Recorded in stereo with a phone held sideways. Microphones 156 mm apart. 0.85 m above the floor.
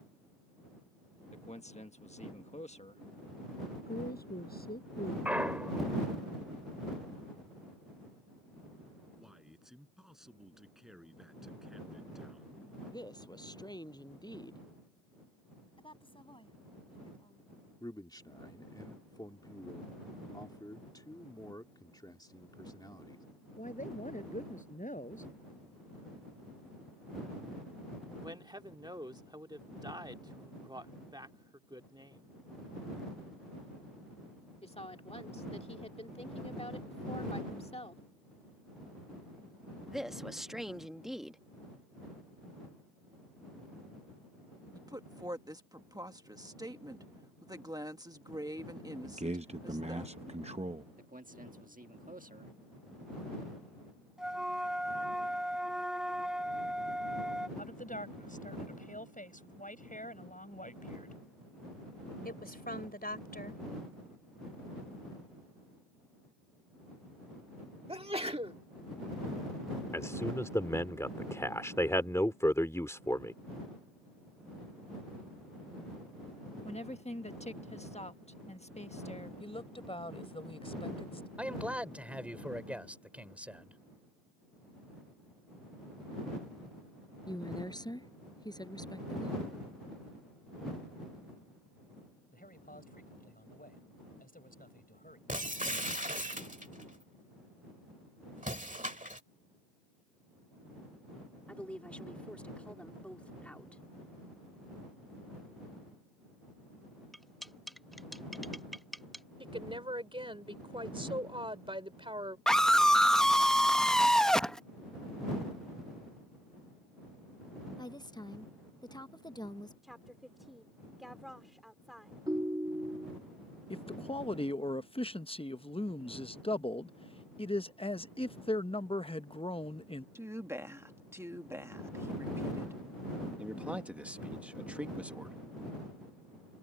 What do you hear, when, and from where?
1.3 s a man speaking: 45° left (ahead or behind)
3.9 s a woman speaking: 90° left
5.2 s a clunk: 10° right (ahead or behind)
9.2 s a man speaking: 5° right (ahead or behind)
12.9 s a woman speaking: 25° left (ahead or behind)
15.8 s a woman speaking: 35° left (ahead or behind)
17.8 s a man speaking: 25° left (ahead or behind)
23.6 s a man speaking: 55° left (ahead or behind)
28.2 s a man speaking: 30° right (ahead or behind)
34.6 s a woman speaking: 40° left (ahead or behind)
39.9 s a woman speaking: 5° right (ahead or behind)
44.8 s a woman speaking: 25° right (ahead or behind)
49.0 s a man speaking: 45° right (ahead or behind)
51.0 s a man speaking: 60° right (ahead or behind)
54.2 s a flute: 5° right (ahead or behind)
57.6 s a woman speaking: 60° left (ahead or behind)
62.2 s a woman speaking: 80° left
67.9 s a sneeze: 40° right (ahead or behind)
69.9 s a man speaking: 20° left (ahead or behind)
76.6 s a woman speaking: 45° left (ahead or behind)
79.4 s a woman speaking: 40° left (ahead or behind)
81.4 s a man speaking: 10° right (ahead or behind)
87.3 s a woman speaking: 25° left (ahead or behind)
92.3 s a man speaking: 70° left (ahead or behind)
95.3 s breaking glass: 55° right (ahead or behind)
101.5 s a woman speaking: 10° left (ahead or behind)
107.1 s cutlery clinking: centre (ahead or behind)
109.4 s a woman speaking: 35° right (ahead or behind)
112.5 s a scream: 5° left (ahead or behind)
117.8 s a woman speaking: 25° left (ahead or behind)
119.8 s a woman speaking: centre (ahead or behind)
122.3 s a ringtone: 25° right (ahead or behind)
123.7 s a man speaking: 35° left (ahead or behind)
130.2 s a woman speaking: 15° right (ahead or behind)
133.4 s a man speaking: 10° right (ahead or behind)